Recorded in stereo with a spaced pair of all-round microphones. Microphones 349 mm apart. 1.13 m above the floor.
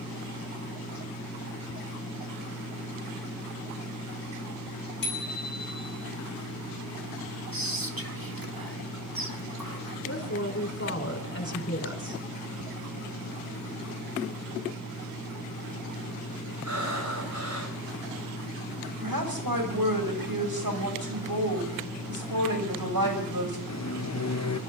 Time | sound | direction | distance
5.0 | a bicycle bell | 65° left (ahead or behind) | 5.5 m
7.5 | whispering | 75° right (ahead or behind) | 2.5 m
10.0 | a woman speaking | 40° left (ahead or behind) | 5 m
16.6 | breathing | 50° right (ahead or behind) | 4.5 m
19.0 | a woman speaking | 85° right | 6 m
23.7 | a microwave | 50° left (ahead or behind) | 0.8 m